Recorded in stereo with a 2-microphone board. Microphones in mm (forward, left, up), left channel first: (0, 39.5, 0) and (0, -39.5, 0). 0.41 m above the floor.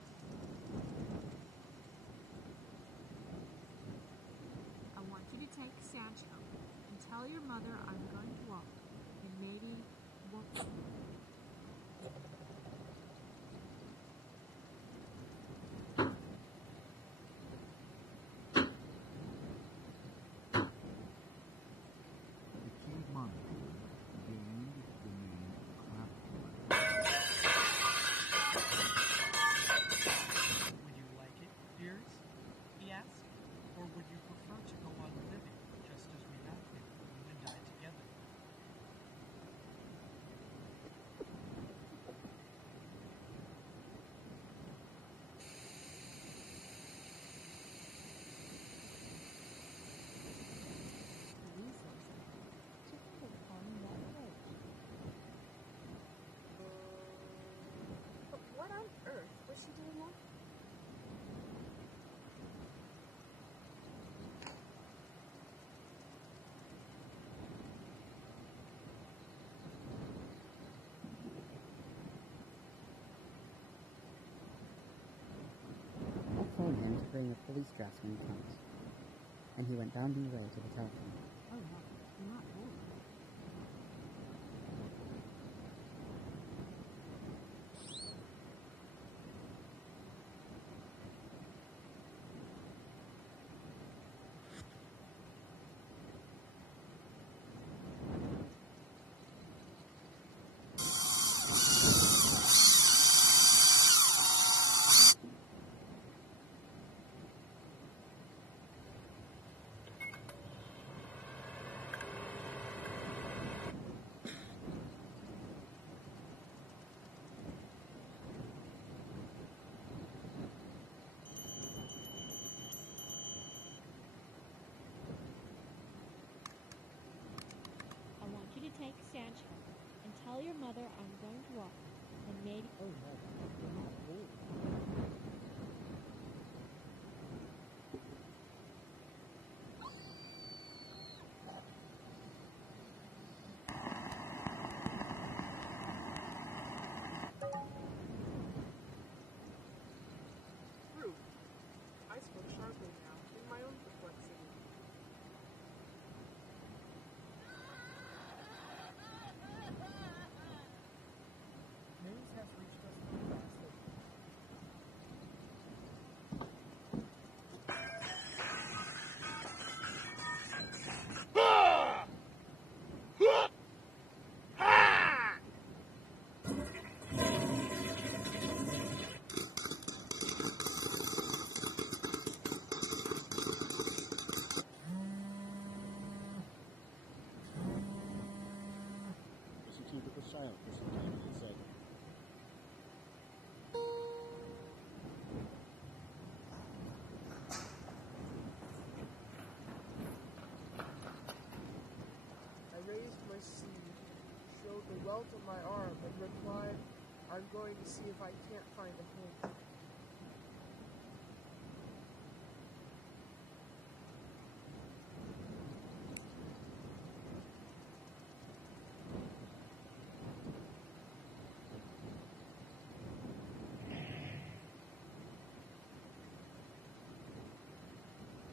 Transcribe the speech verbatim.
I want you to take Sancho and tell your mother I'm going to walk, and maybe we'll... Or would you prefer to go on living just as we have been and die together? But what on earth was she doing that? Told him to bring a police dress when he comes, and he went down the way to the telephone. Oh, no, not bored. Take Sancho and tell your mother I'm going to walk, and maybe... Oh, no, you're not old. Ruth, I spoke sharply now in my own perplexity. News has reached us from the last station. Listen to the silent for some time and said, raised my seed, showed the welt of my arm, and replied, I'm going to see if I can't find a hint.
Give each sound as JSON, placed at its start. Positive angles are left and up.
{"t": 4.9, "sound": "a woman speaking", "side_deg": -45}
{"t": 10.5, "sound": "tearing paper", "side_deg": -75}
{"t": 12.0, "sound": "cutlery clinking", "side_deg": -55}
{"t": 16.0, "sound": "hammering", "side_deg": 70}
{"t": 22.6, "sound": "a man speaking", "side_deg": 30}
{"t": 26.7, "sound": "breaking glass", "side_deg": -20}
{"t": 30.8, "sound": "a woman speaking", "side_deg": 5}
{"t": 37.5, "sound": "a snare drum", "side_deg": -65}
{"t": 40.8, "sound": "a whoosh", "side_deg": -15}
{"t": 45.4, "sound": "frying", "side_deg": -5}
{"t": 51.4, "sound": "a woman speaking", "side_deg": 55}
{"t": 56.6, "sound": "a guitar", "side_deg": -35}
{"t": 58.3, "sound": "a woman speaking", "side_deg": -40}
{"t": 64.4, "sound": "a clap", "side_deg": -40}
{"t": 71.0, "sound": "a drawer", "side_deg": -25}
{"t": 76.4, "sound": "a man speaking", "side_deg": -50}
{"t": 81.5, "sound": "a woman speaking", "side_deg": 60}
{"t": 87.7, "sound": "a siren", "side_deg": 75}
{"t": 94.3, "sound": "a whoosh", "side_deg": -5}
{"t": 100.8, "sound": "a drill", "side_deg": -55}
{"t": 105.2, "sound": "knocking", "side_deg": -80}
{"t": 108.7, "sound": "a microwave", "side_deg": 20}
{"t": 114.2, "sound": "a snare drum", "side_deg": -20}
{"t": 121.2, "sound": "a bell", "side_deg": -85}
{"t": 126.5, "sound": "tapping", "side_deg": -45}
{"t": 128.2, "sound": "a woman speaking", "side_deg": -5}
{"t": 132.8, "sound": "a woman speaking", "side_deg": 60}
{"t": 137.9, "sound": "chewing", "side_deg": -75}
{"t": 139.8, "sound": "a scream", "side_deg": -60}
{"t": 141.4, "sound": "snoring", "side_deg": -50}
{"t": 143.7, "sound": "a pop", "side_deg": 30}
{"t": 147.4, "sound": "an alarm", "side_deg": -60}
{"t": 150.9, "sound": "a woman speaking", "side_deg": -30}
{"t": 157.4, "sound": "crying", "side_deg": -20}
{"t": 162.0, "sound": "a man speaking", "side_deg": -30}
{"t": 163.9, "sound": "footsteps", "side_deg": 85}
{"t": 167.7, "sound": "breaking glass", "side_deg": 30}
{"t": 171.3, "sound": "a scream", "side_deg": -10}
{"t": 176.4, "sound": "a toilet flushing", "side_deg": -25}
{"t": 179.3, "sound": "a pop", "side_deg": -55}
{"t": 184.7, "sound": "a phone buzzing", "side_deg": -65}
{"t": 189.7, "sound": "a man speaking", "side_deg": 65}
{"t": 193.7, "sound": "a guitar", "side_deg": -65}
{"t": 195.8, "sound": "running footsteps", "side_deg": 55}
{"t": 202.7, "sound": "a woman speaking", "side_deg": 50}
{"t": 209.4, "sound": "a thud", "side_deg": 5}
{"t": 216.2, "sound": "a finger snap", "side_deg": -70}
{"t": 223.8, "sound": "a door slam", "side_deg": -30}